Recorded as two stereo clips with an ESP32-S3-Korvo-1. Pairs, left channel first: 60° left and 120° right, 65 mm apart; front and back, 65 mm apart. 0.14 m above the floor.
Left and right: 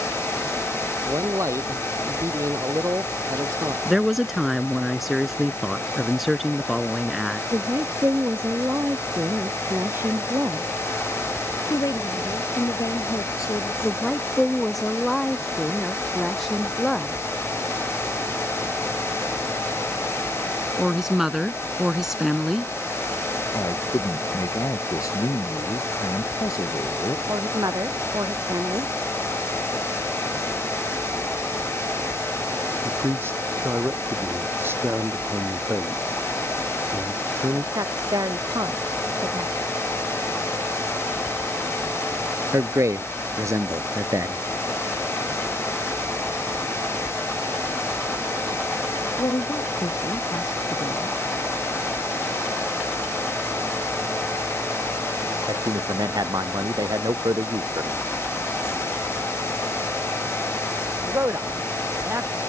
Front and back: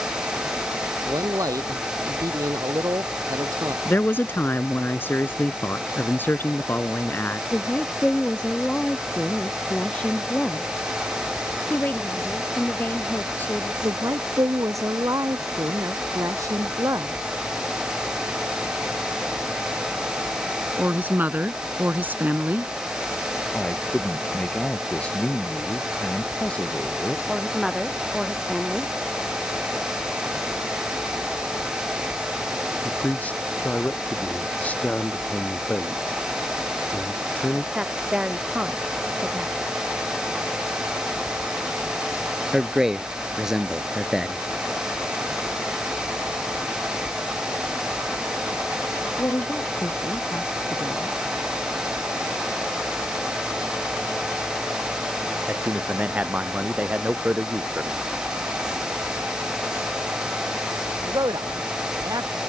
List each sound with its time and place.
1.1 s a man speaking: 155° right
3.9 s a woman speaking: 35° right
7.5 s a woman speaking: 70° right
11.7 s a woman speaking: 55° left
13.8 s a woman speaking: 145° left
20.8 s a woman speaking: 160° left
23.5 s a man speaking: 70° left
27.3 s a woman speaking: 90° right
32.8 s a man speaking: 65° right
37.7 s a woman speaking: 105° right
42.5 s a man speaking: 100° right
49.2 s a woman speaking: 45° left
55.5 s a man speaking: 110° right
61.0 s a man speaking: 170° right